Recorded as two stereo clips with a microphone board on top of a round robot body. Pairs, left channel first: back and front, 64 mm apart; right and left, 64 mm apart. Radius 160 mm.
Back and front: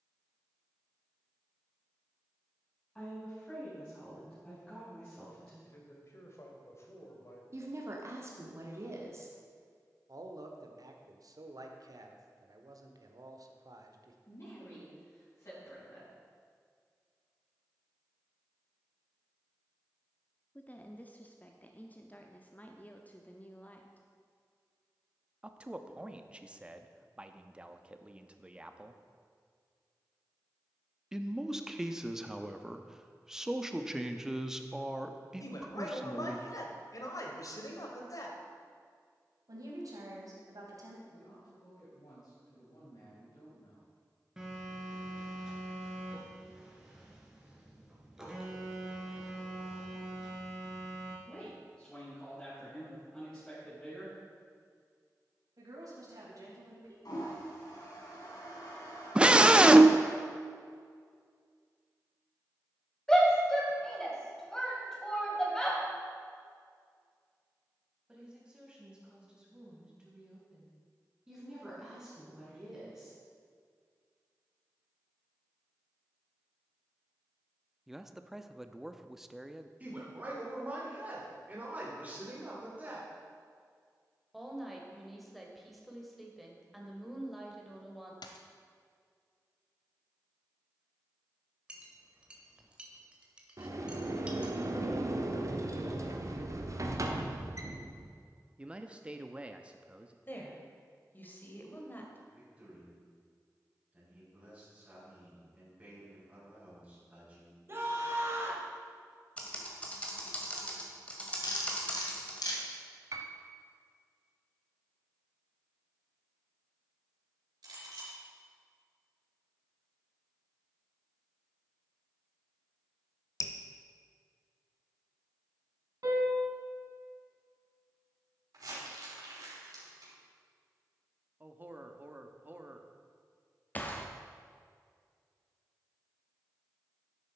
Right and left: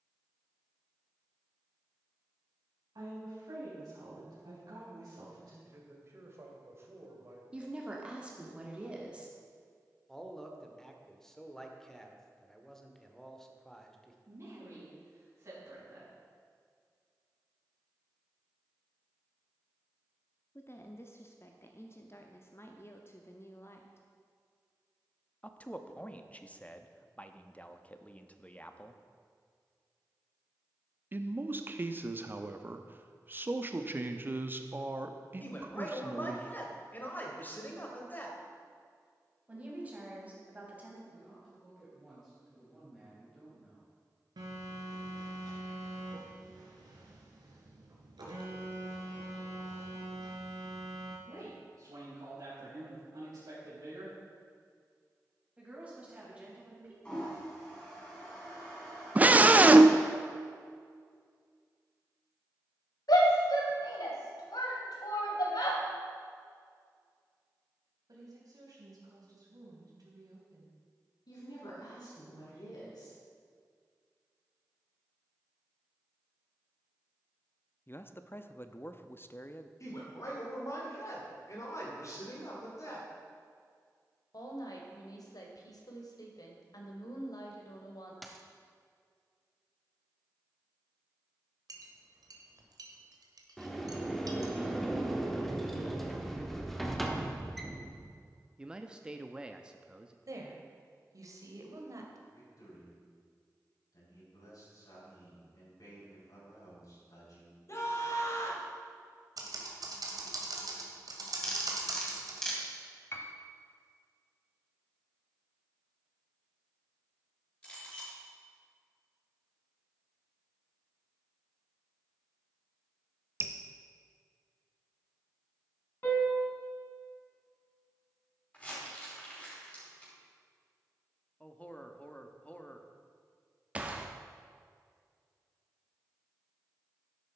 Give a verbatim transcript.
I'm afraid, Miss Holland, I've gotten myself into It been purified before by You've never asked me what it is. All looked and acted so like Jack that I wasn't at all surprised to "Mary," said Bertha. With that in this respect, the ancient darkness might yield to the new light. Up to a point, she said, biting delicately into the apple. In most cases, however, social changes are He went right over my impersonally. head, and I was sitting up at that. When he returns, about the tenth We ought to look at once into the one man we don't know. Wait! Swain called after him with unexpected vigor. The girls must have a gentleman pe- Mister Penis, turn toward the mouth! But his exertions caused his wound to reopen. You've never asked me what it is. You asked the price of a dwarf wisteria? He went right over my head, and I was sitting up at that. All night Eunice lay peacefully sleeping, and the moon lighted only once. You might have stayed away, I suppose. There, you see it will not. Victory. Then he blessed Sami and bade her farewell, Sutaji. Oh, horror, horror, horror.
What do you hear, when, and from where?
3.0 s a woman speaking: 105° left, 4 m
5.7 s a man speaking: 140° left, 2.5 m
7.5 s a woman speaking: 20° left, 1.9 m
10.1 s a man speaking: 5° right, 1.6 m
14.3 s a woman speaking: 135° left, 5 m
20.6 s a woman speaking: 120° right, 1.1 m
25.4 s a man speaking: 50° right, 1.1 m
31.1 s a man speaking: 75° left, 1.0 m
35.4 s a man speaking: 150° right, 2.5 m
39.5 s a woman speaking: 25° left, 3.5 m
41.1 s a man speaking: 175° right, 3.5 m
44.4 s a phone buzzing: 85° left, 2.5 m
51.3 s a man speaking: 105° left, 4.5 m
55.6 s a woman speaking: 20° left, 4.5 m
57.0 s a toilet flushing: 165° right, 4.5 m
59.1 s a scream: 55° left, 0.8 m
63.1 s a shout: 100° right, 3.5 m
68.1 s a woman speaking: 75° left, 4.5 m
71.3 s a woman speaking: 80° right, 5.5 m
77.9 s a man speaking: 80° right, 0.8 m
79.8 s a man speaking: 65° right, 2.5 m
84.3 s a woman speaking: 90° right, 2.5 m
88.2 s a dropped coin: straight behind, 0.7 m
91.7 s a clink: 75° left, 1.6 m
93.6 s a sliding door: 5° right, 1.6 m
98.6 s a man speaking: 40° left, 0.9 m
100.3 s a woman speaking: 120° left, 2.5 m
102.3 s a man speaking: 70° right, 5 m
107.7 s a scream: 50° right, 3 m
109.4 s typing on a keyboard: 110° left, 2 m
111.4 s cutlery clinking: 175° right, 2.5 m
113.1 s a piano: 35° right, 0.9 m
117.6 s a clink: 15° right, 5 m
123.4 s dripping: 145° left, 0.7 m
126.0 s a piano: 30° right, 3.5 m
128.5 s crumpling: 20° right, 5 m
131.4 s a man speaking: 35° right, 1.2 m
133.8 s a gunshot: 145° left, 1.6 m